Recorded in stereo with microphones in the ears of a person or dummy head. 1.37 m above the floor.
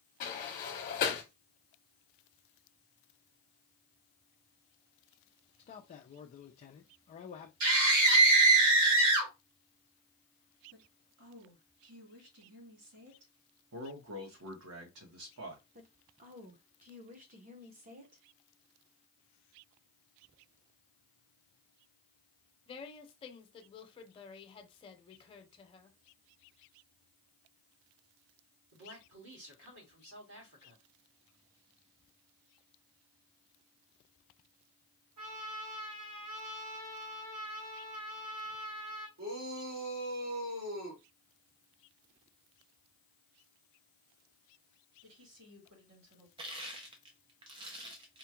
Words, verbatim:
Stop that, roared the lieutenant, or I will have... But, oh, do you wish to hear me say it? Oral growths were dragged to the spot. But, oh, do you wish to hear me say it? Various things that Wilfred Bury had said recurred to her. The Black Police are coming from South Africa. Ooh! Did he see you put it into the...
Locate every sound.
0.2 s a sliding door: 40° left (ahead or behind), 1.1 m
5.6 s a man speaking: 30° left (ahead or behind), 0.5 m
7.6 s a scream: 90° right, 2 m
10.7 s a woman speaking: 75° right (ahead or behind), 3 m
13.7 s a man speaking: 75° right (ahead or behind), 1.5 m
15.8 s a woman speaking: 40° right (ahead or behind), 1.0 m
22.7 s a woman speaking: 30° left (ahead or behind), 0.9 m
28.7 s a man speaking: 80° right, 2.5 m
35.2 s a trumpet: 75° right (ahead or behind), 2 m
39.2 s a shout: 80° right, 3 m
45.0 s a woman speaking: 75° right (ahead or behind), 3 m
46.4 s crushing: 25° right (ahead or behind), 0.7 m